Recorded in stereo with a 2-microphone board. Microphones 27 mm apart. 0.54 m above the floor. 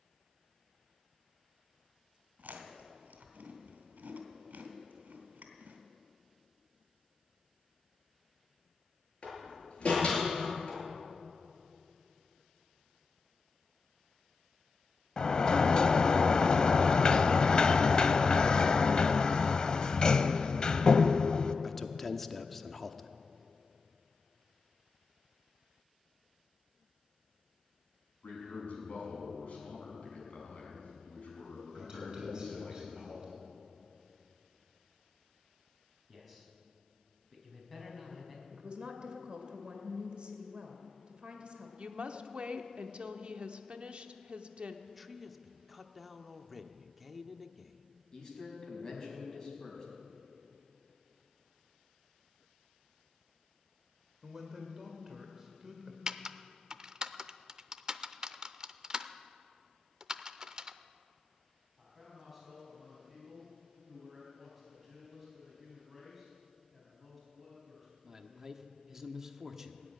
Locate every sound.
2.4 s chewing: 85° right, 2.5 m
9.2 s a door slam: 40° left (ahead or behind), 6.5 m
15.2 s a sliding door: 30° left (ahead or behind), 0.7 m
21.6 s a man speaking: 10° left (ahead or behind), 0.8 m
28.2 s a man speaking: 50° left (ahead or behind), 6 m
31.8 s a man speaking: 20° right (ahead or behind), 6.5 m
36.1 s a man speaking: centre (ahead or behind), 4.5 m
38.5 s a woman speaking: 40° right (ahead or behind), 2.5 m
41.8 s a woman speaking: 45° right (ahead or behind), 1.0 m
44.9 s a man speaking: centre (ahead or behind), 0.9 m
48.1 s a man speaking: 25° left (ahead or behind), 5 m
54.2 s a man speaking: 15° right (ahead or behind), 1.8 m
56.1 s typing on a keyboard: 25° right (ahead or behind), 0.5 m
61.8 s a man speaking: 5° right (ahead or behind), 4 m
68.0 s a man speaking: 15° right (ahead or behind), 1.0 m